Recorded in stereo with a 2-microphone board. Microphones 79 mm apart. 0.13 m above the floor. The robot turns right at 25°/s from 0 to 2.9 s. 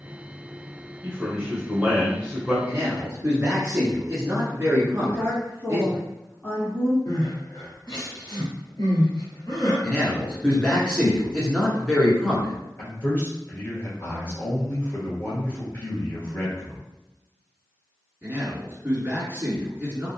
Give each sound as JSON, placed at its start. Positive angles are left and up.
{"t": 1.0, "sound": "a man speaking", "azimuth_deg": -25, "distance_m": 1.5}
{"t": 2.7, "sound": "a man speaking", "side_deg": -30, "distance_m": 1.1}
{"t": 5.0, "sound": "a woman speaking", "side_deg": 20, "distance_m": 1.1}
{"t": 7.1, "sound": "crying", "side_deg": 50, "distance_m": 1.5}
{"t": 9.8, "sound": "a man speaking", "side_deg": 10, "distance_m": 1.1}
{"t": 12.8, "sound": "a man speaking", "side_deg": 30, "distance_m": 2.0}
{"t": 18.2, "sound": "a man speaking", "side_deg": -30, "distance_m": 1.9}